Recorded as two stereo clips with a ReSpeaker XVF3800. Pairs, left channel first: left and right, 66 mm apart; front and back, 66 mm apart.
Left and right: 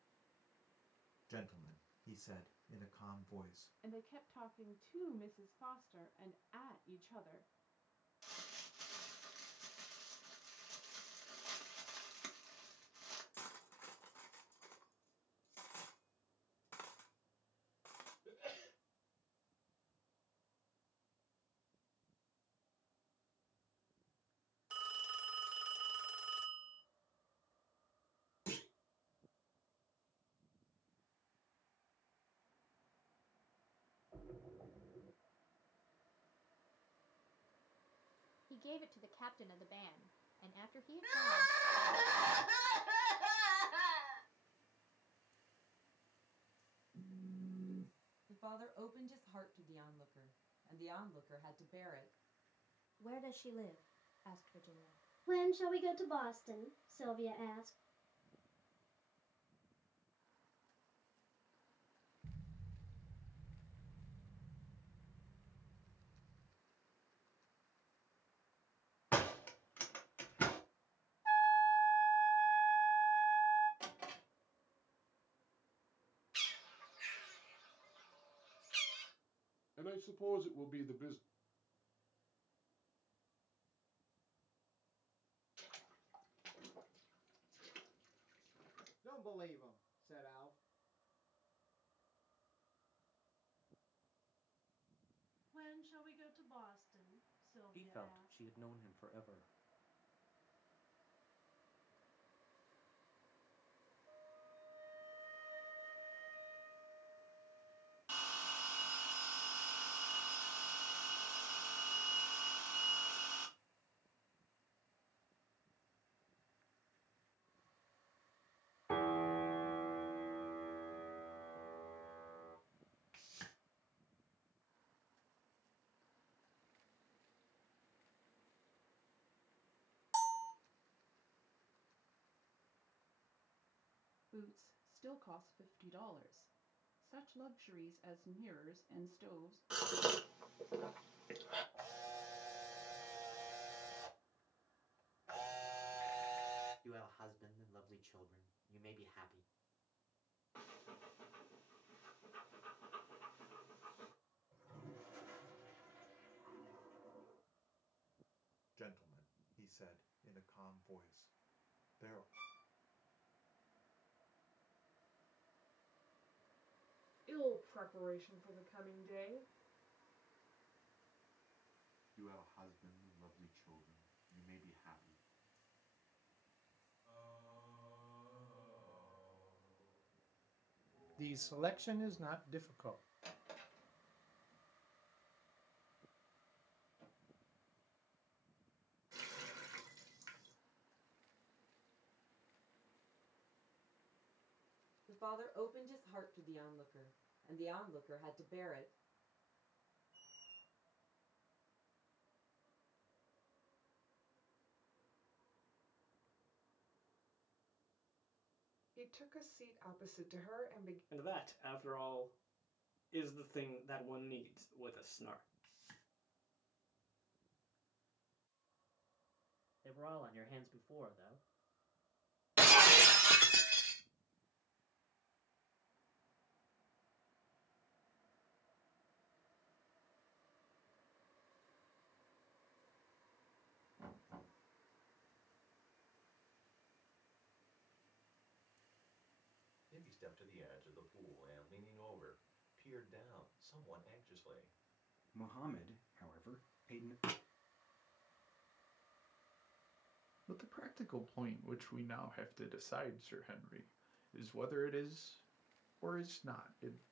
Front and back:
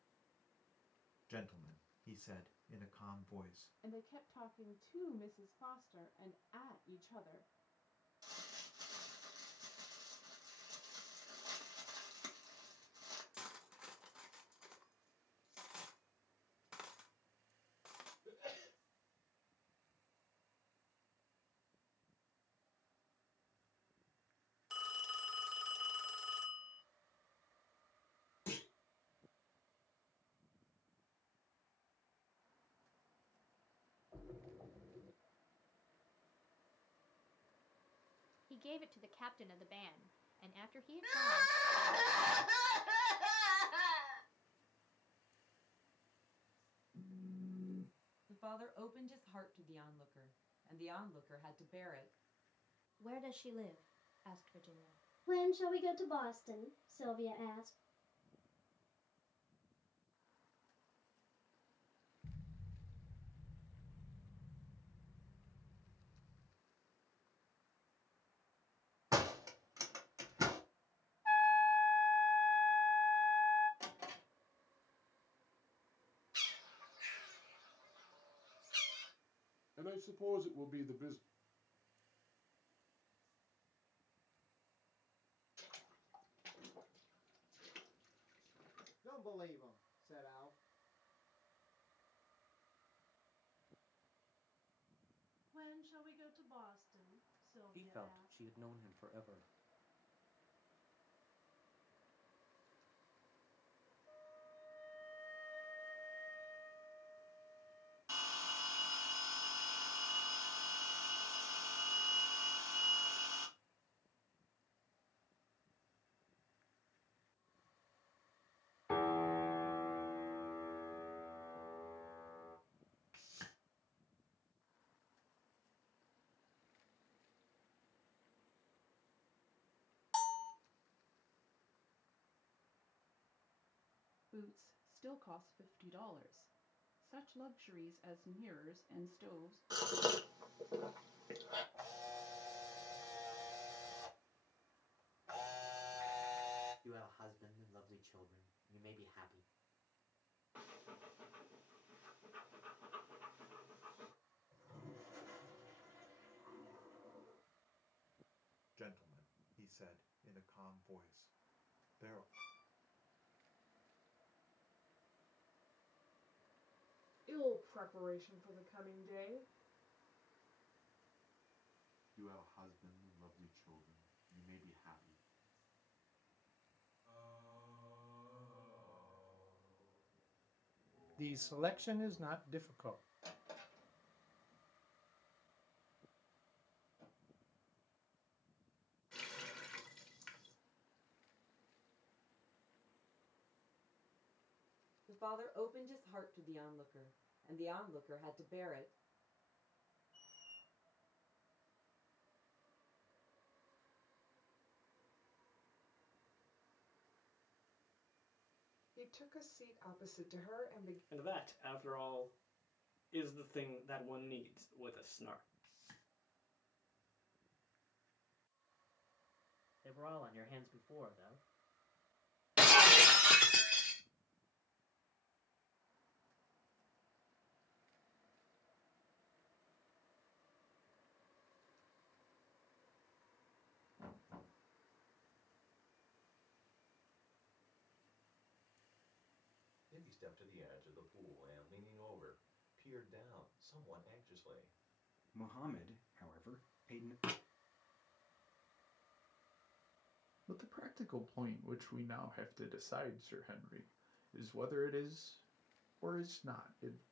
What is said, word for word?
"Gentlemen," he said, in a calm voice. And they kept talking to Missus Foster and at each other. He gave it to the captain of the band, and after he had gone... The father opened his heart to the onlooker, and the onlooker had to bear it. "Where does she live?" asked Virginia. "When shall we go to Boston?" Sylvia asked. And I suppose it will be the business. "Don't believe him," said Alf. "When shall we go to Boston?" Sylvia He felt asked. She had known him forever. Boots still cost fifty dollars. Such luxuries as mirrors and stoves You have a husband and lovely children. You may be happy. "Gentlemen," he said, in a calm voice, "there..." "Ill preparation for the coming day." "You have a husband and lovely children. You may be happy." The selection is not difficult. The father opened his heart to the onlooker, and the onlooker had to bear it. He took a seat opposite to her and began... And that, after all, is the thing that one needs with a snark. They were all on your hands before, though. Indy stepped to the edge of the pool and, leaning over, peered down, somewhat anxiously. Mohammed, however, paid no... But the practical point which we now have to decide, Sir Henry, is whether it is or is not it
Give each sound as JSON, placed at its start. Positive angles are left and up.
{"t": 1.3, "sound": "a man speaking", "azimuth_deg": 70, "distance_m": 1.1}
{"t": 3.8, "sound": "a woman speaking", "azimuth_deg": 20, "distance_m": 0.5}
{"t": 8.2, "sound": "crumpling", "azimuth_deg": -175, "distance_m": 1.0}
{"t": 13.3, "sound": "cutlery clinking", "azimuth_deg": 115, "distance_m": 0.5}
{"t": 18.2, "sound": "a sneeze", "azimuth_deg": -150, "distance_m": 1.5}
{"t": 24.7, "sound": "a phone ringing", "azimuth_deg": -115, "distance_m": 0.7}
{"t": 28.5, "sound": "a clunk", "azimuth_deg": 50, "distance_m": 0.9}
{"t": 34.1, "sound": "a splash", "azimuth_deg": -145, "distance_m": 1.8}
{"t": 38.5, "sound": "a woman speaking", "azimuth_deg": 100, "distance_m": 0.5}
{"t": 41.0, "sound": "crying", "azimuth_deg": -115, "distance_m": 0.8}
{"t": 46.9, "sound": "a phone buzzing", "azimuth_deg": -150, "distance_m": 0.9}
{"t": 48.3, "sound": "a woman speaking", "azimuth_deg": -105, "distance_m": 1.0}
{"t": 53.0, "sound": "a woman speaking", "azimuth_deg": 110, "distance_m": 0.5}
{"t": 55.3, "sound": "a woman speaking", "azimuth_deg": 15, "distance_m": 0.6}
{"t": 62.2, "sound": "an explosion", "azimuth_deg": -35, "distance_m": 0.5}
{"t": 69.1, "sound": "a door slam", "azimuth_deg": 150, "distance_m": 0.6}
{"t": 71.2, "sound": "a trumpet", "azimuth_deg": 55, "distance_m": 1.4}
{"t": 73.8, "sound": "a drawer", "azimuth_deg": -155, "distance_m": 1.3}
{"t": 76.3, "sound": "a bird", "azimuth_deg": 180, "distance_m": 0.9}
{"t": 79.8, "sound": "a man speaking", "azimuth_deg": 145, "distance_m": 0.7}
{"t": 85.6, "sound": "footsteps", "azimuth_deg": -155, "distance_m": 1.9}
{"t": 89.0, "sound": "a man speaking", "azimuth_deg": 25, "distance_m": 0.6}
{"t": 95.5, "sound": "a woman speaking", "azimuth_deg": 170, "distance_m": 1.7}
{"t": 97.7, "sound": "a man speaking", "azimuth_deg": 140, "distance_m": 0.6}
{"t": 104.1, "sound": "a flute", "azimuth_deg": -50, "distance_m": 0.8}
{"t": 108.1, "sound": "a bell", "azimuth_deg": -145, "distance_m": 1.1}
{"t": 118.9, "sound": "a piano", "azimuth_deg": 70, "distance_m": 1.2}
{"t": 123.1, "sound": "a whoosh", "azimuth_deg": 180, "distance_m": 1.5}
{"t": 130.1, "sound": "a bell", "azimuth_deg": -75, "distance_m": 0.5}
{"t": 134.3, "sound": "a woman speaking", "azimuth_deg": -125, "distance_m": 0.6}
{"t": 139.7, "sound": "a gasp", "azimuth_deg": -165, "distance_m": 0.6}
{"t": 141.7, "sound": "a camera shutter", "azimuth_deg": -135, "distance_m": 1.0}
{"t": 146.8, "sound": "a man speaking", "azimuth_deg": -170, "distance_m": 1.4}
{"t": 150.6, "sound": "breathing", "azimuth_deg": 135, "distance_m": 0.9}
{"t": 154.5, "sound": "a toilet flushing", "azimuth_deg": -145, "distance_m": 1.7}
{"t": 158.8, "sound": "a man speaking", "azimuth_deg": 130, "distance_m": 0.8}
{"t": 162.3, "sound": "a violin", "azimuth_deg": -55, "distance_m": 0.6}
{"t": 167.3, "sound": "a woman speaking", "azimuth_deg": -170, "distance_m": 1.1}
{"t": 172.2, "sound": "a man speaking", "azimuth_deg": -140, "distance_m": 1.7}
{"t": 177.1, "sound": "singing", "azimuth_deg": -150, "distance_m": 1.6}
{"t": 181.2, "sound": "a man speaking", "azimuth_deg": -125, "distance_m": 0.5}
{"t": 183.2, "sound": "a drawer", "azimuth_deg": -165, "distance_m": 1.5}
{"t": 189.1, "sound": "a running tap", "azimuth_deg": -80, "distance_m": 0.8}
{"t": 195.1, "sound": "a woman speaking", "azimuth_deg": -120, "distance_m": 0.8}
{"t": 200.1, "sound": "a squeak", "azimuth_deg": -70, "distance_m": 1.4}
{"t": 209.0, "sound": "a woman speaking", "azimuth_deg": -25, "distance_m": 0.9}
{"t": 211.1, "sound": "a man speaking", "azimuth_deg": 55, "distance_m": 0.7}
{"t": 215.6, "sound": "a whoosh", "azimuth_deg": -170, "distance_m": 1.7}
{"t": 219.8, "sound": "a man speaking", "azimuth_deg": -125, "distance_m": 1.1}
{"t": 222.6, "sound": "breaking glass", "azimuth_deg": -120, "distance_m": 1.0}
{"t": 234.0, "sound": "knocking", "azimuth_deg": -135, "distance_m": 1.7}
{"t": 239.9, "sound": "a man speaking", "azimuth_deg": 180, "distance_m": 1.5}
{"t": 245.3, "sound": "a man speaking", "azimuth_deg": 50, "distance_m": 0.6}
{"t": 247.2, "sound": "writing", "azimuth_deg": 125, "distance_m": 0.7}
{"t": 250.5, "sound": "a man speaking", "azimuth_deg": 170, "distance_m": 0.5}